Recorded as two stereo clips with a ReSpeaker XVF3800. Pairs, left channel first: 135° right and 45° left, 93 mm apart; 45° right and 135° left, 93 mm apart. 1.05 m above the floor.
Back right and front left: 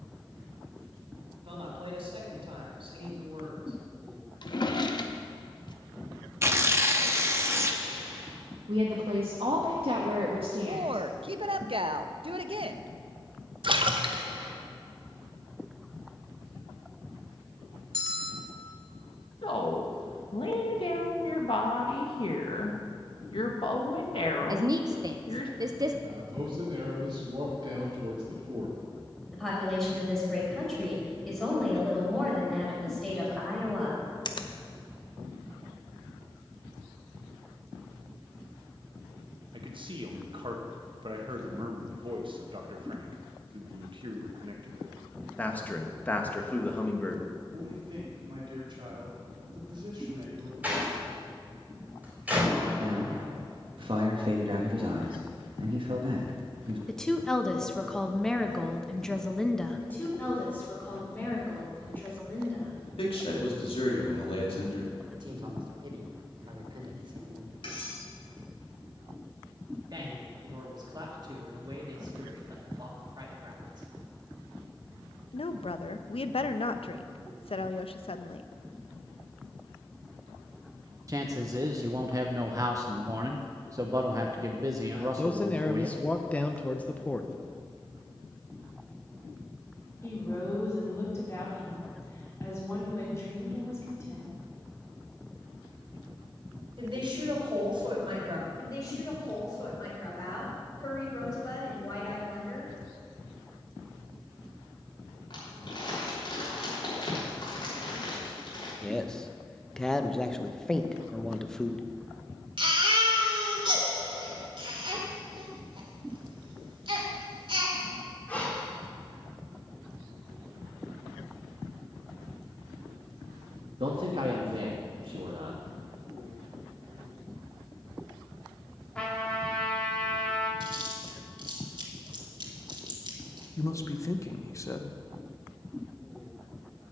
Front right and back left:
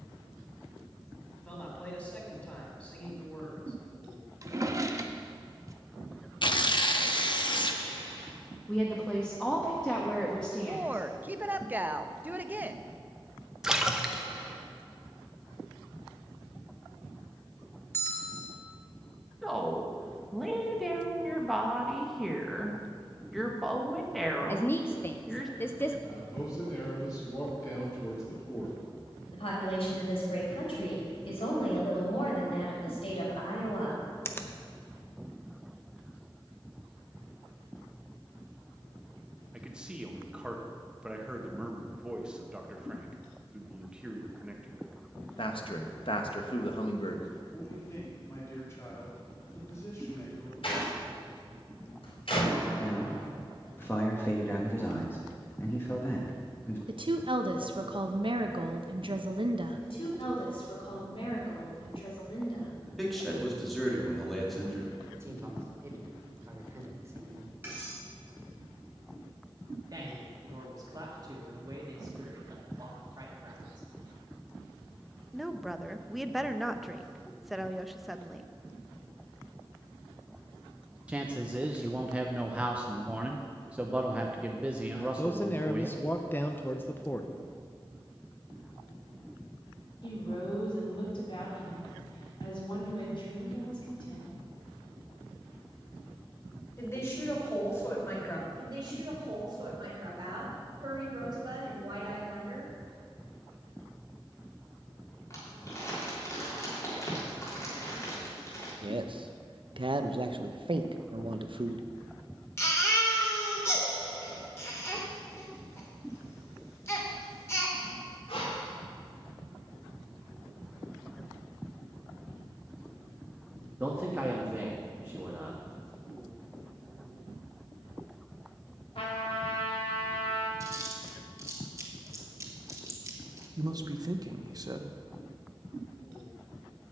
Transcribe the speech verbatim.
We had the place all picked out where it would stand. Sure. Keep it up, gal. Do it again. So, laying down your body here, your bow and arrow. As Meeks thinks, this dis- The host and Aramis walked down towards the fort. The population of this great country is only a little more than that of the state of Iowa. I could see only Carter, but I heard the murmured voice of Doctor Frank, who the Mercurial connected. Faster and faster flew the hummingbird. What do you think, my dear child, of the position that you're in? Fire faded out of his eyes, and he fell back. The two eldest were called Marigold and Dressalinda. The two eldest were called Marigold and Dressalinda. Big Shed was deserted when the lad's injured. Then, the door was clapped to and away they scurried like flock private rats. No, brother, we had better not drink, said Alyosha suddenly. Chances is you won't have no house in the morning, so Bud'll have to get busy and Russell. Those and Aramis walked down towards the port. He rose and looked about him, as one who had dreamed and was content. Did they shoot a hole so it might grow? Did they shoot a hole so it might grow out? Hurried Rosebud and wide-eyed wonder. Yes, Cad was actually faint for want of food. Don't think I am vain, she went on. You must be thinking, he said.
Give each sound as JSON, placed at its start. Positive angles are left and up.
{"t": 1.4, "sound": "a man speaking", "azimuth_deg": 30, "distance_m": 3.0}
{"t": 4.4, "sound": "a drawer", "azimuth_deg": -170, "distance_m": 0.7}
{"t": 6.4, "sound": "tearing paper", "azimuth_deg": -15, "distance_m": 0.8}
{"t": 8.7, "sound": "a woman speaking", "azimuth_deg": 35, "distance_m": 1.1}
{"t": 10.7, "sound": "a woman speaking", "azimuth_deg": 65, "distance_m": 0.6}
{"t": 13.6, "sound": "a splash", "azimuth_deg": 50, "distance_m": 0.8}
{"t": 17.9, "sound": "a bell", "azimuth_deg": 20, "distance_m": 1.3}
{"t": 19.4, "sound": "a woman speaking", "azimuth_deg": -135, "distance_m": 1.4}
{"t": 24.5, "sound": "a woman speaking", "azimuth_deg": 15, "distance_m": 0.5}
{"t": 26.0, "sound": "a man speaking", "azimuth_deg": 5, "distance_m": 2.0}
{"t": 29.3, "sound": "a woman speaking", "azimuth_deg": -50, "distance_m": 4.0}
{"t": 34.2, "sound": "a finger snap", "azimuth_deg": -105, "distance_m": 0.7}
{"t": 39.5, "sound": "a man speaking", "azimuth_deg": 55, "distance_m": 1.3}
{"t": 45.4, "sound": "a man speaking", "azimuth_deg": -60, "distance_m": 1.1}
{"t": 47.5, "sound": "a man speaking", "azimuth_deg": 15, "distance_m": 3.0}
{"t": 50.6, "sound": "a door slam", "azimuth_deg": -30, "distance_m": 4.0}
{"t": 52.7, "sound": "a man speaking", "azimuth_deg": 20, "distance_m": 1.2}
{"t": 56.9, "sound": "a woman speaking", "azimuth_deg": 140, "distance_m": 0.9}
{"t": 59.8, "sound": "a woman speaking", "azimuth_deg": -65, "distance_m": 3.5}
{"t": 62.9, "sound": "a man speaking", "azimuth_deg": -135, "distance_m": 2.5}
{"t": 65.2, "sound": "a man speaking", "azimuth_deg": 75, "distance_m": 2.0}
{"t": 67.6, "sound": "cutlery clinking", "azimuth_deg": -155, "distance_m": 3.5}
{"t": 69.9, "sound": "a man speaking", "azimuth_deg": 90, "distance_m": 1.5}
{"t": 75.3, "sound": "a woman speaking", "azimuth_deg": -135, "distance_m": 0.6}
{"t": 81.1, "sound": "a man speaking", "azimuth_deg": 65, "distance_m": 0.7}
{"t": 84.9, "sound": "a man speaking", "azimuth_deg": -80, "distance_m": 0.6}
{"t": 90.0, "sound": "a woman speaking", "azimuth_deg": -75, "distance_m": 3.5}
{"t": 96.8, "sound": "a woman speaking", "azimuth_deg": 15, "distance_m": 4.5}
{"t": 98.6, "sound": "a woman speaking", "azimuth_deg": 175, "distance_m": 4.0}
{"t": 105.3, "sound": "crumpling", "azimuth_deg": -100, "distance_m": 3.5}
{"t": 108.8, "sound": "a man speaking", "azimuth_deg": 145, "distance_m": 0.7}
{"t": 112.6, "sound": "a baby crying", "azimuth_deg": 15, "distance_m": 2.5}
{"t": 118.3, "sound": "breathing", "azimuth_deg": -60, "distance_m": 1.8}
{"t": 123.8, "sound": "a man speaking", "azimuth_deg": 60, "distance_m": 1.2}
{"t": 128.9, "sound": "a trumpet", "azimuth_deg": -55, "distance_m": 1.9}
{"t": 130.6, "sound": "chewing", "azimuth_deg": 80, "distance_m": 1.5}
{"t": 133.6, "sound": "a man speaking", "azimuth_deg": 175, "distance_m": 0.8}